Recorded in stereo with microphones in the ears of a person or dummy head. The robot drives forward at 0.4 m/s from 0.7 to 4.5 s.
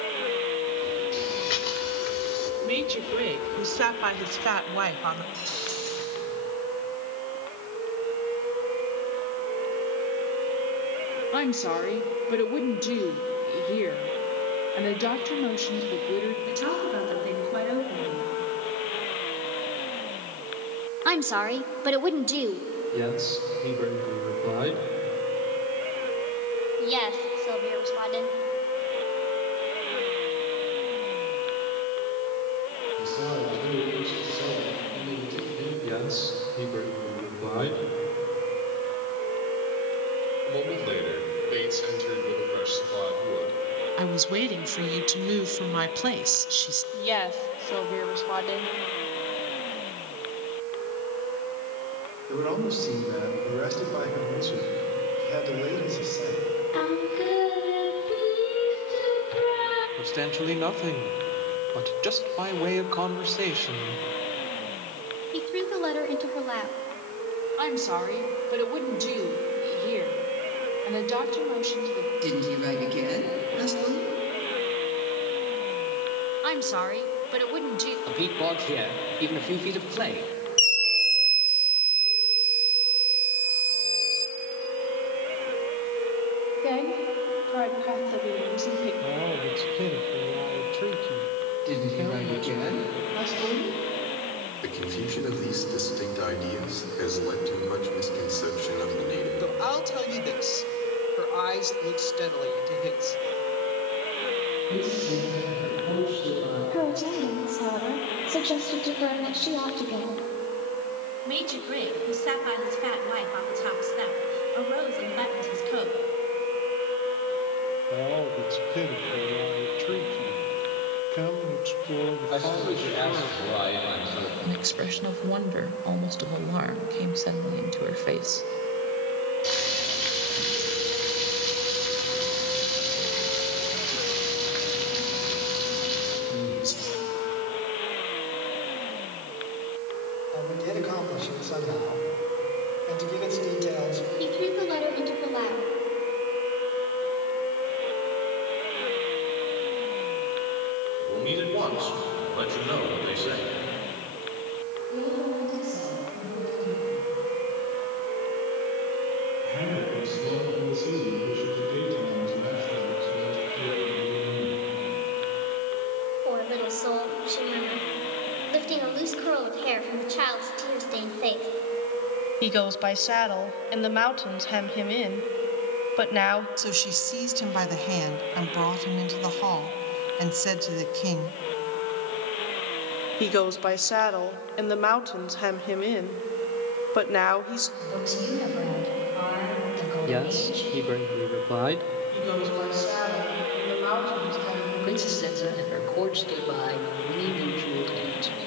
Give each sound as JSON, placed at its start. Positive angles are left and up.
{"t": 1.1, "sound": "breathing", "side_deg": 55, "distance_m": 4.0}
{"t": 2.6, "sound": "a woman speaking", "side_deg": -35, "distance_m": 0.8}
{"t": 5.3, "sound": "a dropped coin", "side_deg": 25, "distance_m": 10.0}
{"t": 11.3, "sound": "a woman speaking", "side_deg": 50, "distance_m": 0.5}
{"t": 16.4, "sound": "a woman speaking", "side_deg": -65, "distance_m": 2.5}
{"t": 21.1, "sound": "a woman speaking", "side_deg": -15, "distance_m": 0.5}
{"t": 22.9, "sound": "a man speaking", "side_deg": -20, "distance_m": 1.7}
{"t": 26.8, "sound": "a woman speaking", "side_deg": 0, "distance_m": 1.1}
{"t": 33.0, "sound": "a man speaking", "side_deg": -30, "distance_m": 4.0}
{"t": 35.8, "sound": "a man speaking", "side_deg": 10, "distance_m": 4.0}
{"t": 40.5, "sound": "a man speaking", "side_deg": -30, "distance_m": 2.5}
{"t": 44.0, "sound": "a woman speaking", "side_deg": -60, "distance_m": 0.5}
{"t": 46.9, "sound": "a woman speaking", "side_deg": 10, "distance_m": 0.7}
{"t": 52.3, "sound": "a man speaking", "side_deg": -25, "distance_m": 3.0}
{"t": 56.7, "sound": "singing", "side_deg": 60, "distance_m": 0.6}
{"t": 60.0, "sound": "a man speaking", "side_deg": -15, "distance_m": 0.8}
{"t": 65.3, "sound": "a woman speaking", "side_deg": 5, "distance_m": 1.3}
{"t": 67.6, "sound": "a woman speaking", "side_deg": -15, "distance_m": 1.3}
{"t": 72.2, "sound": "a woman speaking", "side_deg": -65, "distance_m": 3.0}
{"t": 76.4, "sound": "a woman speaking", "side_deg": -60, "distance_m": 0.5}
{"t": 78.1, "sound": "a man speaking", "side_deg": -15, "distance_m": 1.1}
{"t": 80.6, "sound": "a scream", "side_deg": 35, "distance_m": 0.7}
{"t": 86.6, "sound": "a woman speaking", "side_deg": 55, "distance_m": 3.0}
{"t": 89.0, "sound": "a man speaking", "side_deg": -30, "distance_m": 0.7}
{"t": 91.7, "sound": "a woman speaking", "side_deg": 0, "distance_m": 2.5}
{"t": 94.6, "sound": "a man speaking", "side_deg": 75, "distance_m": 3.5}
{"t": 99.4, "sound": "a woman speaking", "side_deg": 85, "distance_m": 1.2}
{"t": 104.7, "sound": "a man speaking", "side_deg": -45, "distance_m": 7.5}
{"t": 106.7, "sound": "a woman speaking", "side_deg": 25, "distance_m": 1.3}
{"t": 111.2, "sound": "a woman speaking", "side_deg": -50, "distance_m": 2.0}
{"t": 117.9, "sound": "a man speaking", "side_deg": 40, "distance_m": 1.0}
{"t": 122.3, "sound": "a man speaking", "side_deg": 30, "distance_m": 4.5}
{"t": 124.4, "sound": "a woman speaking", "side_deg": -55, "distance_m": 0.7}
{"t": 129.4, "sound": "boiling", "side_deg": 0, "distance_m": 5.0}
{"t": 136.3, "sound": "a man speaking", "side_deg": 75, "distance_m": 4.5}
{"t": 140.3, "sound": "a man speaking", "side_deg": 55, "distance_m": 5.5}
{"t": 144.2, "sound": "a woman speaking", "side_deg": 25, "distance_m": 4.0}
{"t": 151.0, "sound": "a man speaking", "side_deg": -35, "distance_m": 3.5}
{"t": 154.9, "sound": "a woman speaking", "side_deg": -45, "distance_m": 8.0}
{"t": 159.4, "sound": "a man speaking", "side_deg": -50, "distance_m": 3.5}
{"t": 166.2, "sound": "a woman speaking", "side_deg": -45, "distance_m": 1.5}
{"t": 172.4, "sound": "a woman speaking", "side_deg": 50, "distance_m": 0.7}
{"t": 176.6, "sound": "a woman speaking", "side_deg": -80, "distance_m": 0.6}
{"t": 183.2, "sound": "a woman speaking", "side_deg": 50, "distance_m": 0.5}
{"t": 187.8, "sound": "a woman speaking", "side_deg": -15, "distance_m": 9.0}
{"t": 190.1, "sound": "a man speaking", "side_deg": -15, "distance_m": 0.7}
{"t": 192.1, "sound": "a woman speaking", "side_deg": 30, "distance_m": 6.5}
{"t": 194.8, "sound": "a man speaking", "side_deg": 80, "distance_m": 3.0}